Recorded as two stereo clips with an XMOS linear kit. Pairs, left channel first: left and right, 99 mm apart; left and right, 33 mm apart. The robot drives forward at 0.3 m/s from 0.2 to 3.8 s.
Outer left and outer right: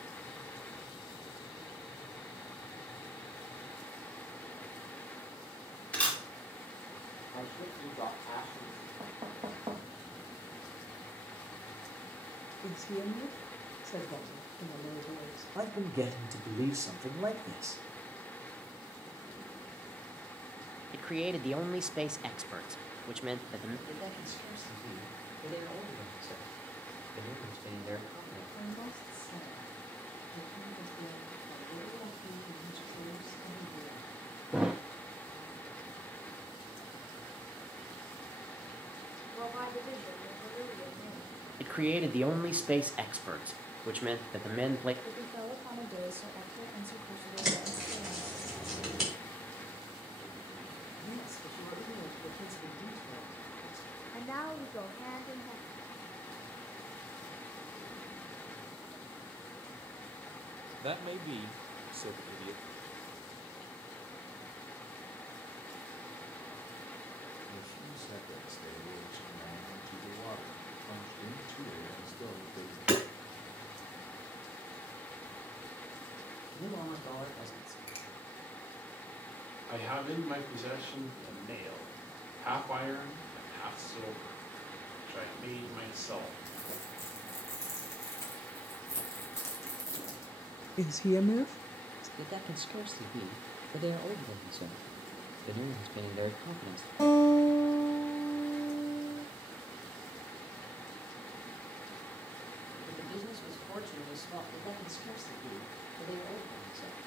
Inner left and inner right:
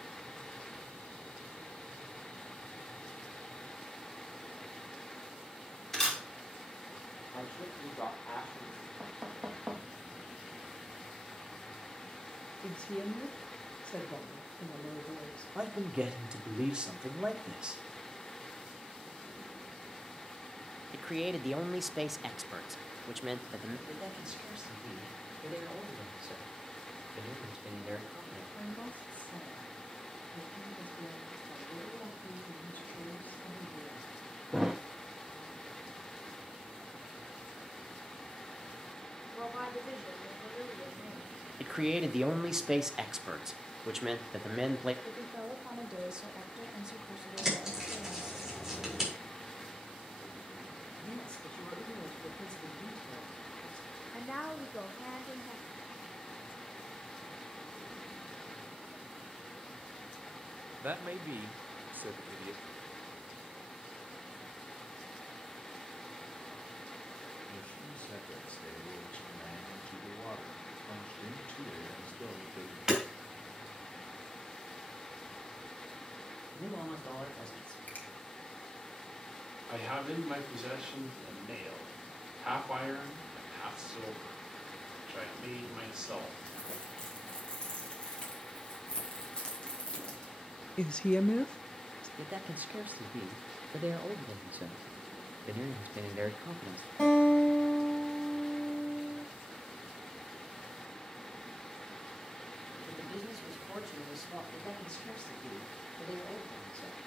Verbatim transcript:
I think we got ashes. Is he in it? Said Bobby in a low voice. I've been getting to believe something like this. It created the only space experts, which meant that the... But that can scarcely be. They didn't older than sir. The new one's been very confident. I must say, I think that there are very lucky in each place everywhere. Well, by division, there's really a name. It created the only space experts, which meant that the men played... It fell upon a day so accurate and so personal and so yes, but you are ignorant of the principal detail. And now we go hand in hand. That may be, said the idiot. In a few seconds, they launched the man into the water, plunged into it, and still they... New almost all our presents. I have in my possession a nail, half iron and half silver, which I made myself. Is he a myth? But that can scarcely be, for they are older than himself. The man has been very confident. But the business was fortunately small, but that can scarcely be, for they are older than himself.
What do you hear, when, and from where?
5.9 s a camera shutter: 15° left (ahead or behind), 2.5 m
7.3 s a man speaking: 50° left (ahead or behind), 1.9 m
9.0 s knocking: 60° right (ahead or behind), 1.4 m
12.6 s a woman speaking: 35° left (ahead or behind), 1.7 m
15.6 s a man speaking: 30° right (ahead or behind), 1.5 m
20.9 s a man speaking: 5° right (ahead or behind), 0.6 m
23.9 s a man speaking: 20° right (ahead or behind), 3 m
28.6 s a woman speaking: 50° left (ahead or behind), 3 m
34.5 s a thud: 5° right (ahead or behind), 1.1 m
39.3 s a woman speaking: 20° right (ahead or behind), 4 m
41.6 s a man speaking: 15° right (ahead or behind), 1.1 m
45.0 s a woman speaking: 25° right (ahead or behind), 1.5 m
47.4 s a bird: 5° right (ahead or behind), 5 m
51.0 s a woman speaking: 30° left (ahead or behind), 3.5 m
54.1 s a woman speaking: 15° left (ahead or behind), 0.9 m
60.8 s a man speaking: 70° right (ahead or behind), 0.6 m
67.5 s a man speaking: 45° left (ahead or behind), 2 m
72.9 s hammering: 10° right (ahead or behind), 5 m
76.5 s a man speaking: 35° left (ahead or behind), 2.5 m
77.9 s a finger snap: 65° left (ahead or behind), 2.5 m
79.7 s a man speaking: 15° right (ahead or behind), 3.5 m
86.5 s crumpling: 30° left (ahead or behind), 3 m
90.8 s a woman speaking: 30° left (ahead or behind), 0.7 m
92.2 s a man speaking: 60° right (ahead or behind), 0.7 m
97.0 s a guitar: 30° left (ahead or behind), 4 m
102.9 s a man speaking: 5° left (ahead or behind), 2.5 m
104.5 s a man speaking: 30° left (ahead or behind), 4 m